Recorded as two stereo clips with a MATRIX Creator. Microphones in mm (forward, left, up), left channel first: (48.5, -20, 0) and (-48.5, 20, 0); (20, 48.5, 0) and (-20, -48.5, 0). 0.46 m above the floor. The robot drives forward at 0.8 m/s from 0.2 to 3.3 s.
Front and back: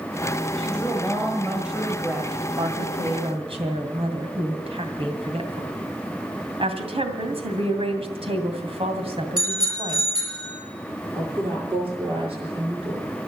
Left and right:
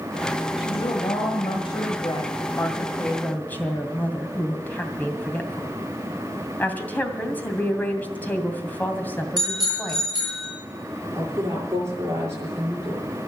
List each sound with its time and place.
0.6 s a woman speaking: 60° left, 3 m; by 2.3 s 95° left, 2.5 m
2.6 s a woman speaking: 130° left, 2 m; by 10.1 s 140° left, 2.5 m
9.4 s a bicycle bell: 160° right, 6.5 m
11.2 s a woman speaking: 175° right, 9.5 m